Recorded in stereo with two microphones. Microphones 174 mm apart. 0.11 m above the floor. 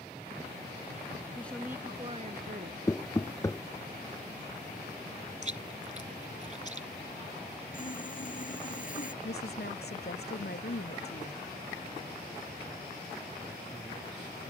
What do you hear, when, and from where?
1.3 s a woman speaking: 15° left (ahead or behind); by 2.8 s 60° right (ahead or behind)
2.9 s knocking: 20° left (ahead or behind)
5.4 s chewing: 45° right (ahead or behind)
7.7 s sawing: 50° left (ahead or behind)
9.2 s a woman speaking: 65° left (ahead or behind)